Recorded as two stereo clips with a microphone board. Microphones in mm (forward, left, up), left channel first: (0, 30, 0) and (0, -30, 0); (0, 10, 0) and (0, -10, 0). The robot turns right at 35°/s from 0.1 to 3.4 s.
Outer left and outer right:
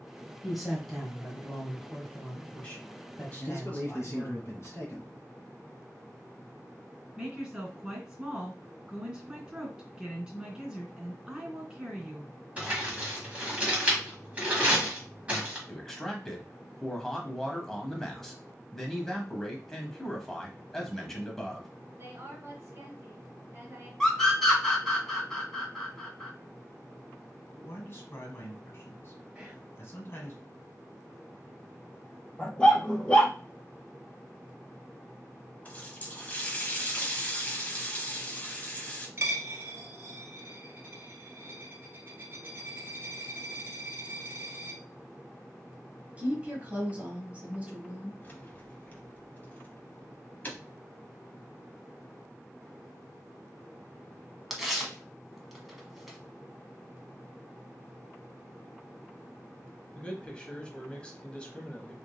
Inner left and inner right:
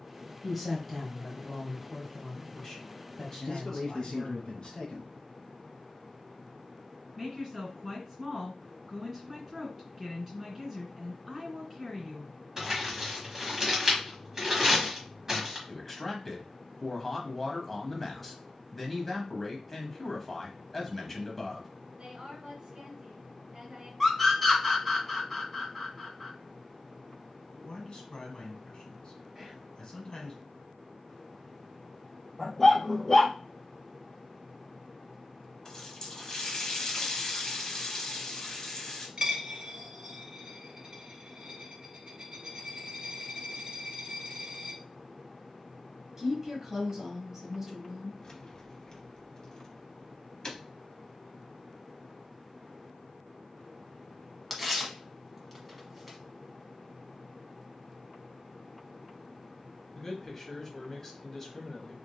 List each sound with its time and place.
0.4 s a man speaking: 5° right (ahead or behind), 1.6 m; by 4.4 s 25° left (ahead or behind), 1.6 m
3.4 s a man speaking: 40° left (ahead or behind), 1.7 m
7.2 s a woman speaking: 15° right (ahead or behind), 2.5 m
12.6 s crumpling: 20° right (ahead or behind), 1.6 m
15.7 s a man speaking: 10° left (ahead or behind), 1.0 m
22.0 s a woman speaking: 40° right (ahead or behind), 1.9 m
24.0 s a scream: 5° left (ahead or behind), 2.5 m
27.6 s a man speaking: 45° left (ahead or behind), 1.4 m
29.4 s whispering: 20° right (ahead or behind), 1.1 m
32.4 s a dog barking: 15° left (ahead or behind), 1.5 m
35.6 s a running tap: 25° left (ahead or behind), 0.8 m
39.2 s a dropped coin: 40° right (ahead or behind), 1.4 m
46.2 s a woman speaking: 25° right (ahead or behind), 1.2 m
48.2 s keys jangling: 30° left (ahead or behind), 0.9 m
54.5 s tearing paper: 5° right (ahead or behind), 1.0 m
60.0 s a man speaking: 20° left (ahead or behind), 0.9 m